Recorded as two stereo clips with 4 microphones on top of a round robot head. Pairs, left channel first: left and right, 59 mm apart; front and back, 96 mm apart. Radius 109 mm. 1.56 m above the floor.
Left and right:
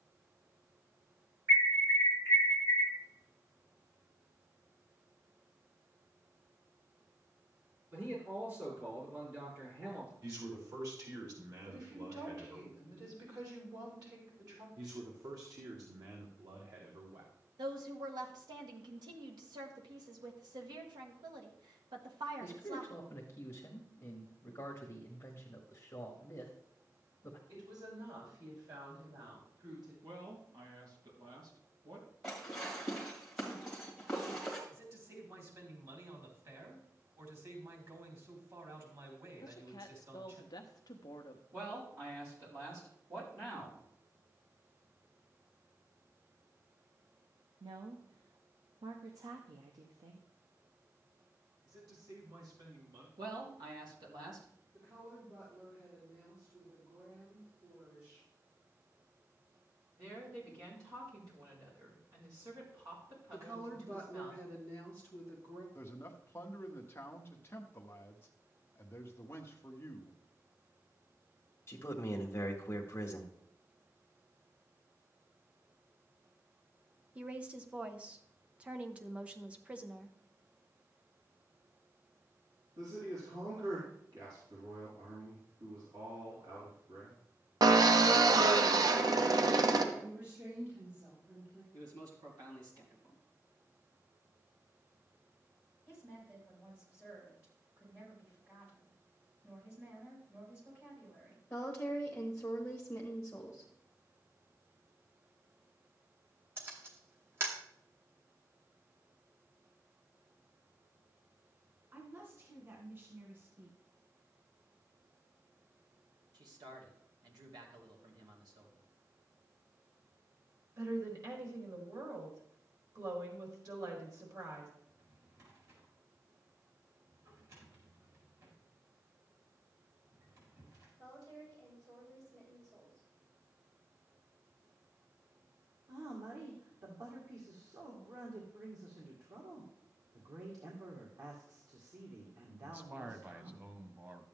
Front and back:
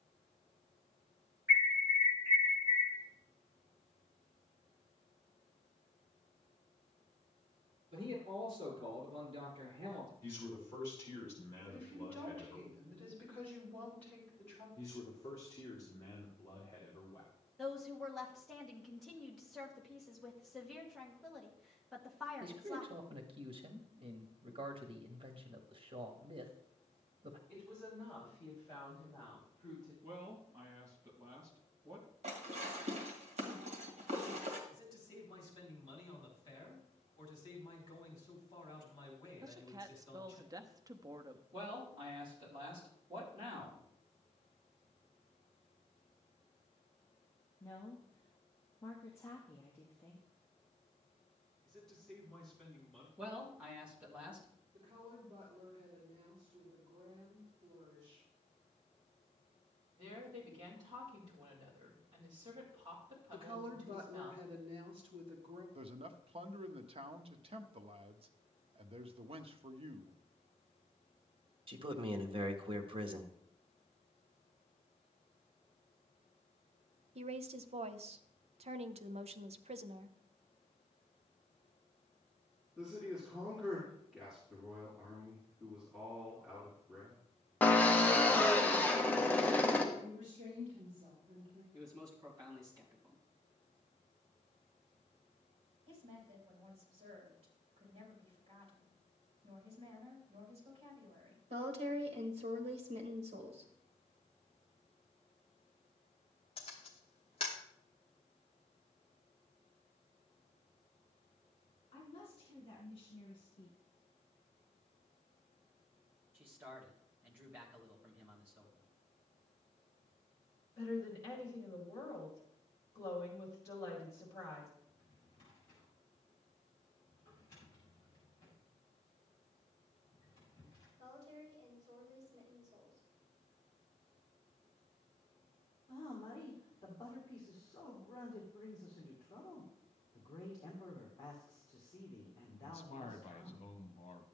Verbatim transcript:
But he had also called upon Doctor Hamilton. These were the first tears the man But of if you blood had don't ever hate them, it is because you won't take the trouble. These were the first tears the man of blood had ever wept. Those who were left standing continued to serve the pieces with severe tranquility, but the fire had Critics slackened. often accuse him, in regard to the invention of the Shaw myth. Look, it was enough he had found him out. Proved it. Well, I asked at last, what? Is it to save my spending money on the fair? Or to save my going so far out of my way that you insist on check? Death to boredom. Well, I asked at last, what now? No. Margaret's happy, I do think. Is it to save my spending money? Well, I asked at last. The colored butler had announced with a grand flourish. There they began talking to one another, and the servant popped the pebble into his mouth. The colored butler had announced with a grand... There's enough plunder in the town to tempt the lads, and there's the wench for you. She put me in a very queer prison. He raised his voice, turning to the motionless prisoner. The city is conquered, gasped the royal army, who was all out of breath. He restrained himself and he was most profoundly skeptical. His method, when once observed, could never be forgotten, nor his manner, nor his vocabulary. Solitary and sorely smitten souls. I must hear that missionary speak. She started and drew back a little from him on the sofa. Better than anything in the world, glowing with delighted surprise. Solitary and sorely smitten souls. Ah, Marie, the butter piece is so grand it brings us into trouble. The great emperor asks to see thee, and thou inspired by his own marvel.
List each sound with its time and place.
1.5 s an alarm: 115° right, 7 m
7.9 s a man speaking: 155° right, 6.5 m
10.2 s a man speaking: 65° right, 4.5 m
11.7 s a woman speaking: 75° right, 6.5 m
14.8 s a man speaking: 60° right, 1.7 m
17.6 s a woman speaking: 90° right, 1.4 m
22.4 s a man speaking: 150° left, 1.3 m
27.5 s a woman speaking: 85° right, 6.5 m
30.0 s a man speaking: 115° right, 2.5 m
32.2 s dishes clattering: 175° left, 1.8 m
34.7 s a man speaking: 55° right, 4 m
39.4 s a woman speaking: 125° left, 0.8 m
41.5 s a man speaking: 130° right, 5 m
47.6 s a woman speaking: 70° right, 0.9 m
51.6 s a man speaking: 85° right, 3 m
53.2 s a man speaking: 100° right, 2.5 m
54.7 s a woman speaking: 140° right, 4.5 m
60.0 s a woman speaking: 125° right, 5 m
63.3 s a woman speaking: 135° right, 2.5 m
65.8 s a man speaking: 150° left, 0.9 m
71.7 s a man speaking: 145° left, 1.1 m
77.2 s a woman speaking: 165° right, 0.7 m
82.8 s a man speaking: 95° right, 4 m
87.6 s a drill: 75° right, 1.1 m
89.9 s a woman speaking: 160° right, 5 m
91.7 s a man speaking: 125° right, 3 m
95.9 s a woman speaking: 150° right, 4 m
101.5 s a woman speaking: 170° left, 1.5 m
106.6 s a camera shutter: 45° right, 0.9 m
111.9 s a woman speaking: 35° right, 2 m
116.3 s a man speaking: 105° right, 2 m
120.8 s a woman speaking: 60° right, 4 m
124.9 s a drawer: 60° right, 5 m
131.0 s a woman speaking: 130° right, 7 m
135.9 s a woman speaking: 60° right, 2 m
142.6 s a man speaking: 30° right, 1.5 m